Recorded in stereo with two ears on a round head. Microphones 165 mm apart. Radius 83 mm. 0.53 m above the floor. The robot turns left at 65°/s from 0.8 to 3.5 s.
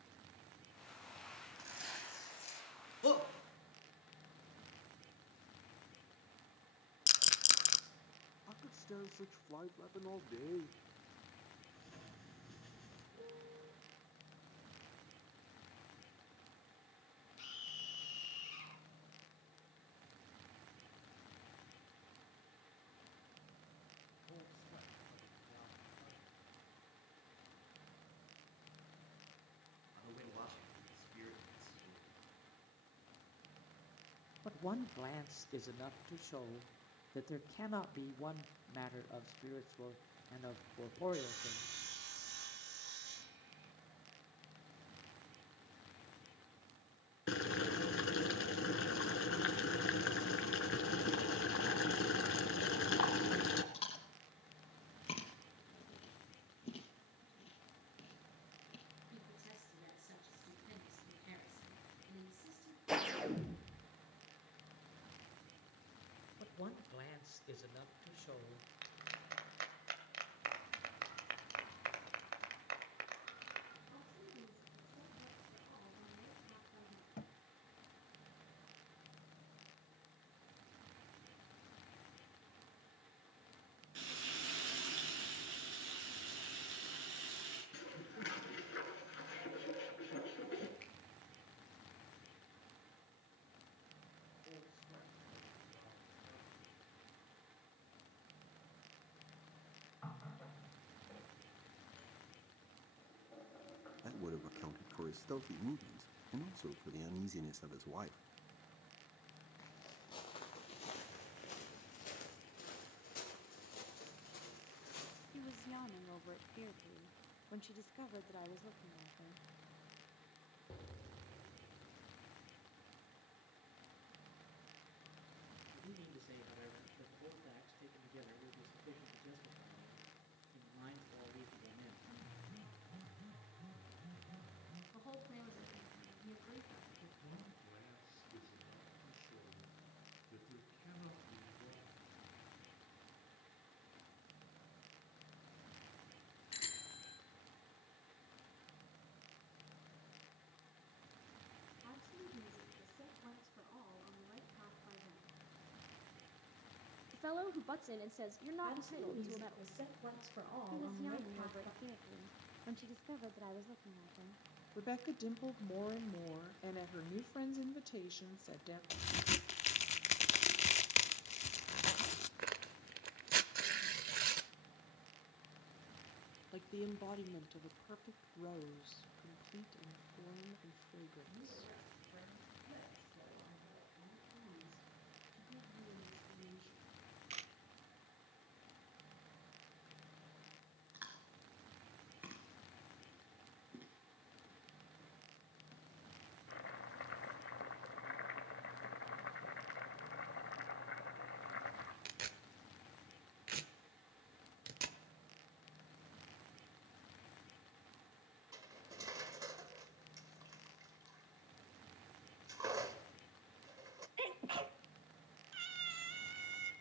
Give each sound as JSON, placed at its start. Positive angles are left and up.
{"t": 1.6, "sound": "tearing paper", "azimuth_deg": -160, "distance_m": 8.0}
{"t": 3.0, "sound": "a shout", "side_deg": 75, "distance_m": 2.5}
{"t": 7.1, "sound": "a rattle", "side_deg": 40, "distance_m": 0.6}
{"t": 8.5, "sound": "a man speaking", "side_deg": 15, "distance_m": 0.8}
{"t": 11.7, "sound": "writing", "side_deg": 0, "distance_m": 5.5}
{"t": 13.1, "sound": "a piano", "side_deg": -40, "distance_m": 1.8}
{"t": 17.4, "sound": "a scream", "side_deg": 40, "distance_m": 9.0}
{"t": 24.1, "sound": "a man speaking", "side_deg": 50, "distance_m": 3.0}
{"t": 29.9, "sound": "a man speaking", "side_deg": -50, "distance_m": 5.0}
{"t": 34.5, "sound": "a man speaking", "side_deg": 20, "distance_m": 1.1}
{"t": 41.1, "sound": "sawing", "side_deg": -60, "distance_m": 1.2}
{"t": 47.3, "sound": "boiling", "side_deg": 85, "distance_m": 2.5}
{"t": 53.7, "sound": "chewing", "side_deg": 35, "distance_m": 3.0}
{"t": 59.1, "sound": "a woman speaking", "side_deg": -60, "distance_m": 8.0}
{"t": 62.9, "sound": "a whoosh", "side_deg": -5, "distance_m": 2.0}
{"t": 66.4, "sound": "a man speaking", "side_deg": 60, "distance_m": 2.5}
{"t": 68.8, "sound": "a clap", "side_deg": -55, "distance_m": 2.5}
{"t": 73.9, "sound": "a woman speaking", "side_deg": -60, "distance_m": 9.5}
{"t": 77.2, "sound": "a thud", "side_deg": 45, "distance_m": 1.1}
{"t": 84.0, "sound": "frying", "side_deg": -75, "distance_m": 7.5}
{"t": 87.7, "sound": "dishes clattering", "side_deg": 60, "distance_m": 5.5}
{"t": 90.8, "sound": "a finger snap", "side_deg": 5, "distance_m": 5.0}
{"t": 94.2, "sound": "a man speaking", "side_deg": -5, "distance_m": 9.0}
{"t": 100.0, "sound": "a running tap", "side_deg": 10, "distance_m": 1.8}
{"t": 104.0, "sound": "a man speaking", "side_deg": -15, "distance_m": 0.8}
{"t": 109.6, "sound": "footsteps", "side_deg": 15, "distance_m": 3.0}
{"t": 115.3, "sound": "a woman speaking", "side_deg": 30, "distance_m": 0.9}
{"t": 120.7, "sound": "an explosion", "side_deg": 25, "distance_m": 1.7}
{"t": 125.7, "sound": "a man speaking", "side_deg": -70, "distance_m": 7.0}
{"t": 132.1, "sound": "a piano", "side_deg": -35, "distance_m": 4.5}
{"t": 134.9, "sound": "a woman speaking", "side_deg": 10, "distance_m": 6.0}
{"t": 137.0, "sound": "a man speaking", "side_deg": 45, "distance_m": 5.5}
{"t": 146.5, "sound": "a bicycle bell", "side_deg": 35, "distance_m": 3.5}
{"t": 151.8, "sound": "a woman speaking", "side_deg": -15, "distance_m": 5.0}
{"t": 157.1, "sound": "a woman speaking", "side_deg": -20, "distance_m": 1.0}
{"t": 158.6, "sound": "a woman speaking", "side_deg": -40, "distance_m": 2.5}
{"t": 160.7, "sound": "a woman speaking", "side_deg": -25, "distance_m": 0.7}
{"t": 164.8, "sound": "a woman speaking", "side_deg": 25, "distance_m": 1.2}
{"t": 168.9, "sound": "a crack", "side_deg": 35, "distance_m": 0.6}
{"t": 172.4, "sound": "tearing paper", "side_deg": -50, "distance_m": 0.5}
{"t": 176.5, "sound": "a woman speaking", "side_deg": 30, "distance_m": 0.8}
{"t": 181.3, "sound": "a woman speaking", "side_deg": -50, "distance_m": 4.0}
{"t": 184.0, "sound": "a woman speaking", "side_deg": -30, "distance_m": 8.5}
{"t": 186.8, "sound": "a camera shutter", "side_deg": -35, "distance_m": 0.7}
{"t": 190.9, "sound": "chewing", "side_deg": -10, "distance_m": 2.5}
{"t": 196.5, "sound": "chopping", "side_deg": 60, "distance_m": 2.0}
{"t": 202.1, "sound": "tearing paper", "side_deg": -50, "distance_m": 1.4}
{"t": 208.5, "sound": "cutlery clinking", "side_deg": -20, "distance_m": 1.1}
{"t": 214.2, "sound": "a sneeze", "side_deg": -25, "distance_m": 0.9}
{"t": 215.5, "sound": "a cat meowing", "side_deg": -75, "distance_m": 2.0}